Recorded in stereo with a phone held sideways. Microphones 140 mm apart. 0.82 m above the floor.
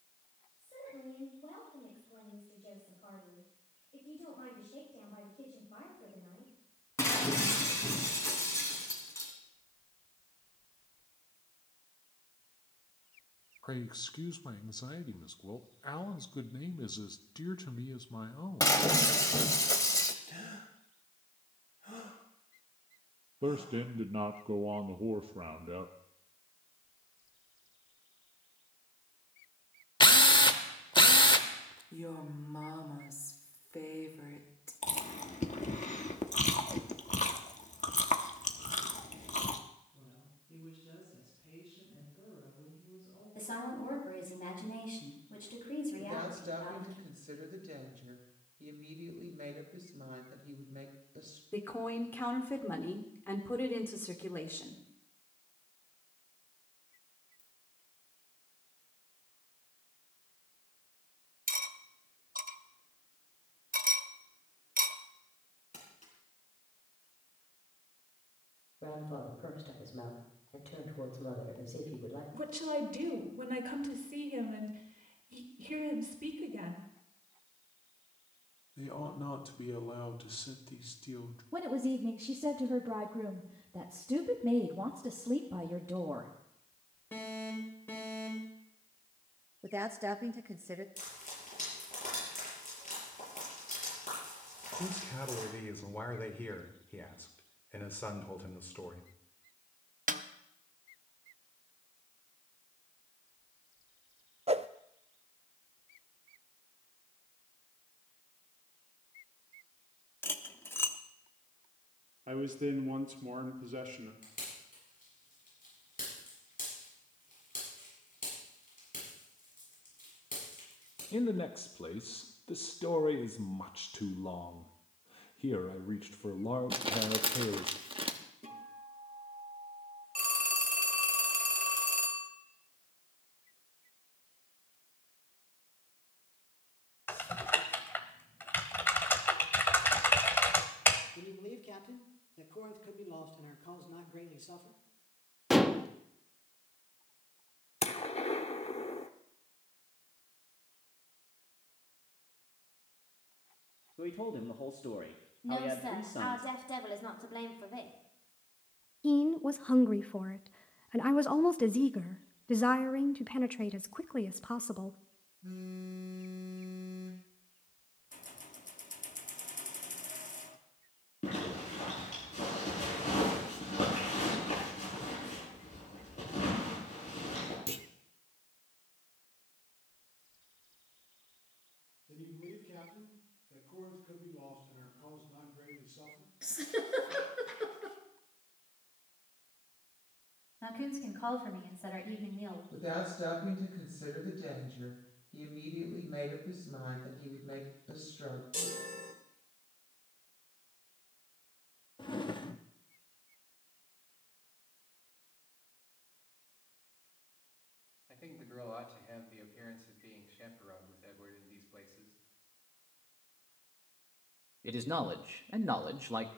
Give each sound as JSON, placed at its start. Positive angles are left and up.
{"t": 0.6, "sound": "a woman speaking", "side_deg": 55, "distance_m": 5.0}
{"t": 7.0, "sound": "breaking glass", "side_deg": 20, "distance_m": 3.5}
{"t": 13.6, "sound": "a man speaking", "side_deg": 30, "distance_m": 0.7}
{"t": 18.6, "sound": "breaking glass", "side_deg": 25, "distance_m": 1.1}
{"t": 20.2, "sound": "a gasp", "side_deg": 80, "distance_m": 3.5}
{"t": 23.4, "sound": "a man speaking", "side_deg": -40, "distance_m": 0.6}
{"t": 30.0, "sound": "a drill", "side_deg": 35, "distance_m": 0.8}
{"t": 31.9, "sound": "a woman speaking", "side_deg": 20, "distance_m": 2.5}
{"t": 34.8, "sound": "chewing", "side_deg": 60, "distance_m": 1.1}
{"t": 39.9, "sound": "a woman speaking", "side_deg": 45, "distance_m": 8.5}
{"t": 43.4, "sound": "a woman speaking", "side_deg": 80, "distance_m": 5.5}
{"t": 46.0, "sound": "a woman speaking", "side_deg": -75, "distance_m": 3.0}
{"t": 51.5, "sound": "a woman speaking", "side_deg": 15, "distance_m": 2.0}
{"t": 57.4, "sound": "a ringtone", "side_deg": 60, "distance_m": 7.0}
{"t": 61.5, "sound": "cutlery clinking", "side_deg": -85, "distance_m": 0.7}
{"t": 65.7, "sound": "crumpling", "side_deg": 60, "distance_m": 4.0}
{"t": 68.8, "sound": "a woman speaking", "side_deg": 50, "distance_m": 4.0}
{"t": 72.3, "sound": "a woman speaking", "side_deg": -80, "distance_m": 2.5}
{"t": 78.8, "sound": "a man speaking", "side_deg": 40, "distance_m": 1.8}
{"t": 81.5, "sound": "a woman speaking", "side_deg": -20, "distance_m": 1.4}
{"t": 87.1, "sound": "an alarm", "side_deg": 15, "distance_m": 4.0}
{"t": 89.6, "sound": "a woman speaking", "side_deg": -20, "distance_m": 1.0}
{"t": 91.0, "sound": "frying", "side_deg": 75, "distance_m": 9.0}
{"t": 94.8, "sound": "a man speaking", "side_deg": 15, "distance_m": 2.0}
{"t": 100.1, "sound": "a snare drum", "side_deg": -70, "distance_m": 0.8}
{"t": 104.5, "sound": "a whoosh", "side_deg": -50, "distance_m": 0.5}
{"t": 110.2, "sound": "cutlery clinking", "side_deg": 15, "distance_m": 0.9}
{"t": 112.3, "sound": "a man speaking", "side_deg": -65, "distance_m": 2.0}
{"t": 114.2, "sound": "a pop", "side_deg": 85, "distance_m": 7.5}
{"t": 121.1, "sound": "a man speaking", "side_deg": 45, "distance_m": 0.7}
{"t": 126.7, "sound": "crumpling", "side_deg": -40, "distance_m": 1.1}
{"t": 128.4, "sound": "a guitar", "side_deg": -55, "distance_m": 4.0}
{"t": 130.2, "sound": "a phone ringing", "side_deg": -80, "distance_m": 2.5}
{"t": 137.1, "sound": "typing on a keyboard", "side_deg": 15, "distance_m": 1.0}
{"t": 141.2, "sound": "a man speaking", "side_deg": 60, "distance_m": 2.0}
{"t": 145.5, "sound": "dishes clattering", "side_deg": 0, "distance_m": 0.7}
{"t": 147.8, "sound": "a gunshot", "side_deg": 50, "distance_m": 0.7}
{"t": 154.0, "sound": "a man speaking", "side_deg": 60, "distance_m": 1.0}
{"t": 155.4, "sound": "a woman speaking", "side_deg": 30, "distance_m": 1.8}
{"t": 159.0, "sound": "a woman speaking", "side_deg": 10, "distance_m": 0.5}
{"t": 165.4, "sound": "a phone buzzing", "side_deg": -25, "distance_m": 3.0}
{"t": 168.1, "sound": "keys jangling", "side_deg": 65, "distance_m": 0.8}
{"t": 171.2, "sound": "a zipper", "side_deg": 60, "distance_m": 7.0}
{"t": 177.7, "sound": "a clunk", "side_deg": -45, "distance_m": 0.8}
{"t": 182.1, "sound": "a man speaking", "side_deg": 80, "distance_m": 9.5}
{"t": 186.4, "sound": "a giggle", "side_deg": -5, "distance_m": 3.0}
{"t": 190.6, "sound": "a woman speaking", "side_deg": 15, "distance_m": 4.5}
{"t": 192.7, "sound": "a woman speaking", "side_deg": 40, "distance_m": 4.0}
{"t": 198.5, "sound": "a chime", "side_deg": -70, "distance_m": 2.5}
{"t": 202.0, "sound": "a drawer", "side_deg": 35, "distance_m": 0.7}
{"t": 208.1, "sound": "a man speaking", "side_deg": 15, "distance_m": 4.5}
{"t": 214.6, "sound": "a man speaking", "side_deg": -20, "distance_m": 1.0}